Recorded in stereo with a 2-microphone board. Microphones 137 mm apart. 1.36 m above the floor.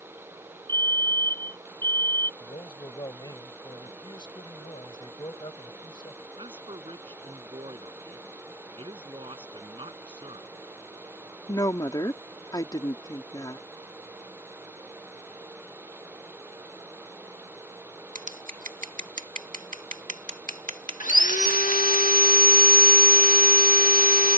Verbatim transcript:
Those were well known for the peace-giving walls they built up in a few seconds. As for Rich and Gordo, it is lost but not sunk. No, Mother, I didn't think that.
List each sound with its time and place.
0.7 s a fire alarm: 35° right (ahead or behind)
2.4 s a man speaking: 35° left (ahead or behind)
6.4 s a man speaking: 40° right (ahead or behind)
11.5 s a woman speaking: 30° left (ahead or behind)
18.1 s scissors: 80° right
21.0 s sawing: 80° left